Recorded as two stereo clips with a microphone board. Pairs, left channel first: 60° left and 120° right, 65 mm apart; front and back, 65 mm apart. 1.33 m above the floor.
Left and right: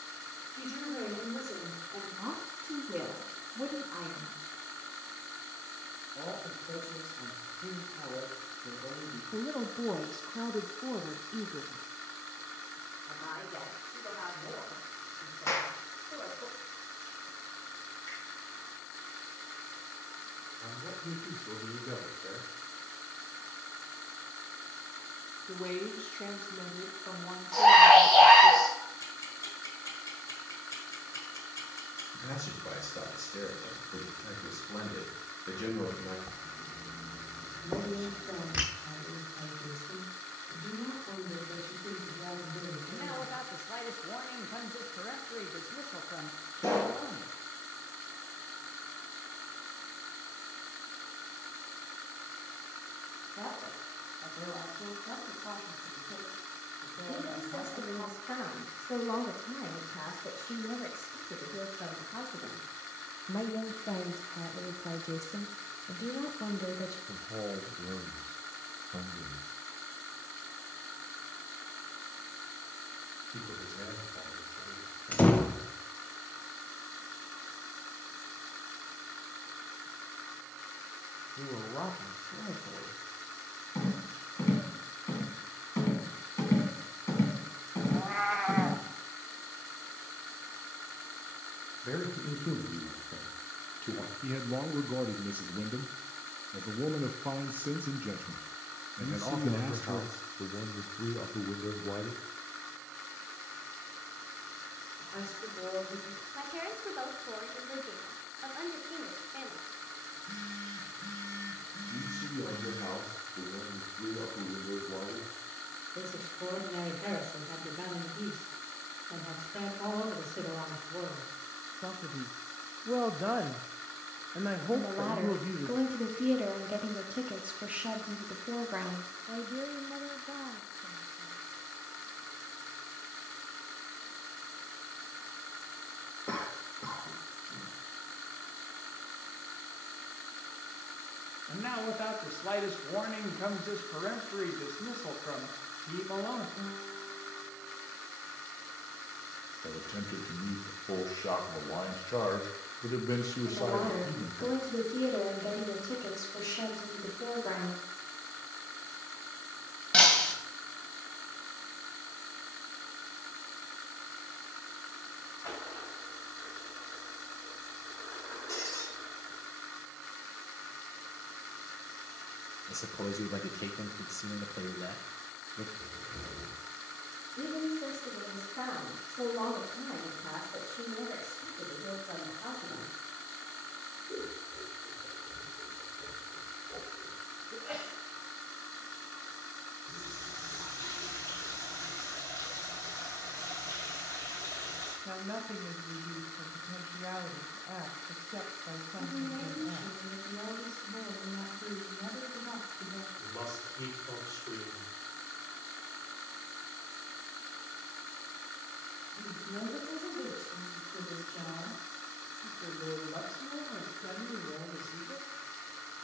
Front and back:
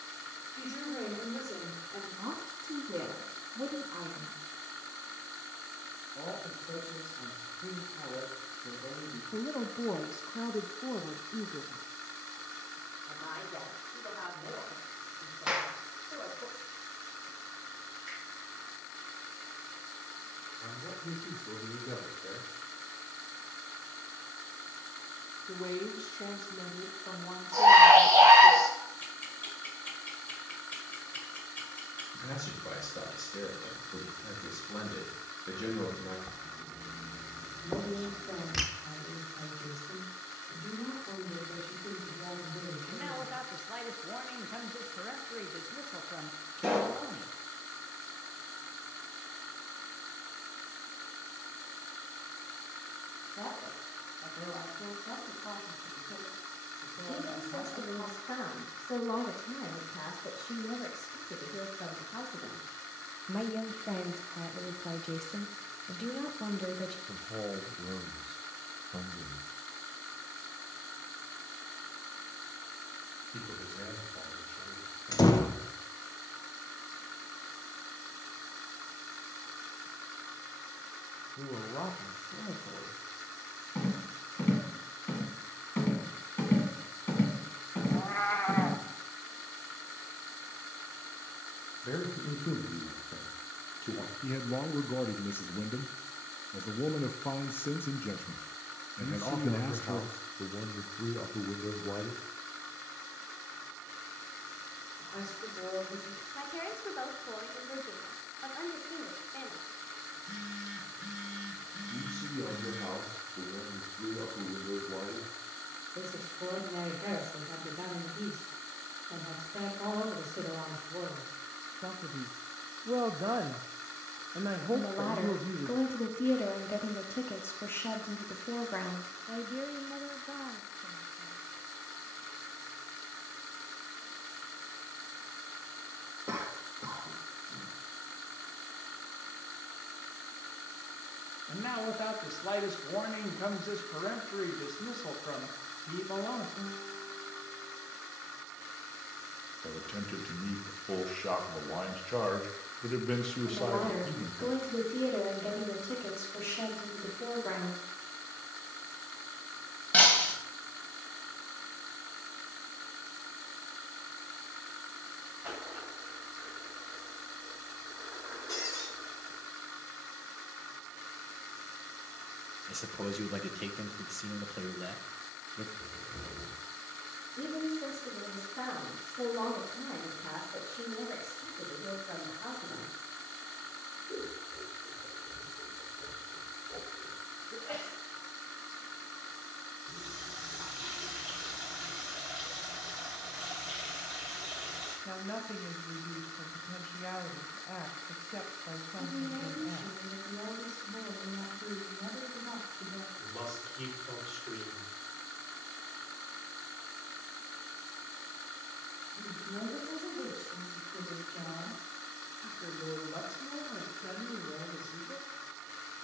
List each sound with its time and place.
0.5 s a woman speaking: 25° left, 4.5 m
2.2 s a woman speaking: straight behind, 1.7 m
6.2 s a man speaking: 15° left, 1.5 m
9.3 s a woman speaking: 20° right, 0.6 m
13.1 s a woman speaking: 45° left, 3 m
15.5 s a clap: 105° left, 0.8 m
18.1 s a finger snap: 90° left, 2.5 m
20.6 s a man speaking: 15° right, 2 m
25.5 s a woman speaking: 5° right, 1.4 m
27.5 s a scream: 140° left, 1.0 m
29.0 s ticking: 60° left, 1.6 m
32.1 s a man speaking: 25° left, 1.8 m
36.3 s writing: 95° right, 1.0 m
37.6 s a woman speaking: 20° left, 3.5 m
42.9 s a man speaking: 105° left, 0.8 m
46.6 s a pop: 80° left, 3.5 m
53.4 s a woman speaking: 10° left, 2.5 m
57.1 s a woman speaking: 10° left, 1.7 m
63.3 s a woman speaking: 85° left, 1.1 m
67.1 s a man speaking: 105° right, 0.8 m
73.3 s a man speaking: 65° left, 1.7 m
75.1 s a door slam: 5° right, 0.5 m
81.4 s a man speaking: 15° left, 0.7 m
83.8 s a rattle: 40° left, 1.8 m
87.9 s a cat meowing: 35° right, 0.7 m
91.8 s a man speaking: 5° right, 1.2 m
94.2 s a man speaking: 60° right, 0.5 m
99.0 s a man speaking: 45° left, 0.5 m
105.0 s a woman speaking: 15° left, 3.5 m
106.3 s a woman speaking: 55° right, 1.1 m
110.1 s a phone buzzing: 100° left, 3 m
111.9 s a man speaking: 85° left, 1.6 m
116.0 s a man speaking: 135° left, 2.5 m
121.8 s a man speaking: 170° left, 0.5 m
124.7 s a woman speaking: 55° right, 0.8 m
129.3 s a woman speaking: 95° right, 0.6 m
136.3 s a cough: 125° left, 1.7 m
141.5 s a man speaking: straight ahead, 1.3 m
146.6 s a guitar: 15° left, 1.4 m
149.6 s a man speaking: 80° left, 1.2 m
153.5 s a woman speaking: 45° left, 2.5 m
159.9 s breaking glass: 15° left, 1.2 m
165.4 s a dropped coin: 105° left, 3 m
168.5 s breaking glass: 25° left, 4.5 m
172.7 s a man speaking: 90° left, 0.8 m
175.8 s a cupboard door: 55° right, 1.4 m
177.4 s a woman speaking: 35° left, 3.5 m
184.1 s scissors: 20° left, 4 m
187.5 s a sneeze: 45° right, 2 m
189.9 s a running tap: 95° left, 4 m
195.1 s a woman speaking: 75° right, 1.1 m
199.0 s a woman speaking: 135° left, 3 m
203.2 s a man speaking: 95° left, 3.5 m
209.1 s a woman speaking: 30° left, 4.5 m
212.4 s a woman speaking: 35° left, 2.5 m